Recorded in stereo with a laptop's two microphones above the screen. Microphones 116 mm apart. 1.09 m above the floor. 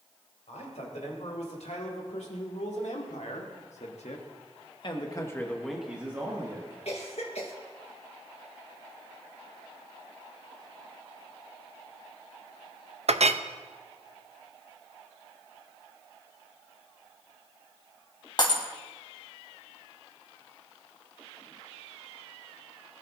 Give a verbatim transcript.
I thought that emperor was the title of a person who rules an empire, said Tip. And the country of the Winkies is only it.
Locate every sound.
0.5 s a man speaking: 80° left, 4.5 m; by 6.8 s 30° right (ahead or behind), 1.6 m
6.8 s a cough: 65° left (ahead or behind), 1.7 m
13.1 s a clink: 65° right (ahead or behind), 0.5 m
18.4 s breaking glass: 40° left (ahead or behind), 2.5 m